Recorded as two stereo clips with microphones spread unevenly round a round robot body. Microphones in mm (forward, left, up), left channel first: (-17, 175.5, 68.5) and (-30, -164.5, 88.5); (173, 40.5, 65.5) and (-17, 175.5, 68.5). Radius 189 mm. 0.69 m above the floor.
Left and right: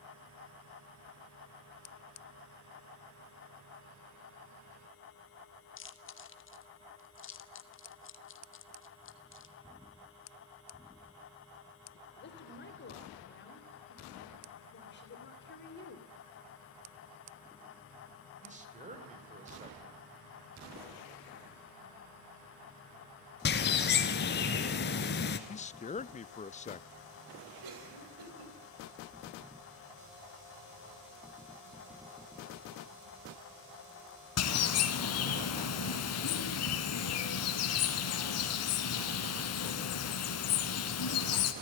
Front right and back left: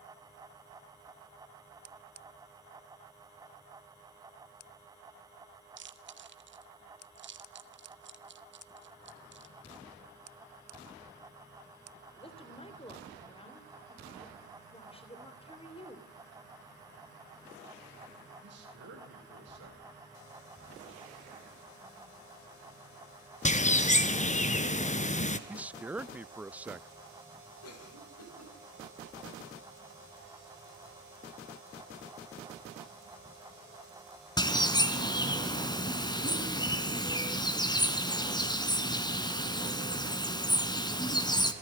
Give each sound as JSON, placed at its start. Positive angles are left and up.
{"t": 5.8, "sound": "chewing", "azimuth_deg": 125, "distance_m": 1.6}
{"t": 12.2, "sound": "a woman speaking", "azimuth_deg": 30, "distance_m": 3.5}
{"t": 18.4, "sound": "a man speaking", "azimuth_deg": -160, "distance_m": 4.0}
{"t": 23.4, "sound": "a bird", "azimuth_deg": 25, "distance_m": 1.7}
{"t": 25.5, "sound": "a man speaking", "azimuth_deg": 65, "distance_m": 0.6}
{"t": 27.6, "sound": "a cough", "azimuth_deg": -65, "distance_m": 3.5}
{"t": 34.4, "sound": "a bird", "azimuth_deg": 40, "distance_m": 2.5}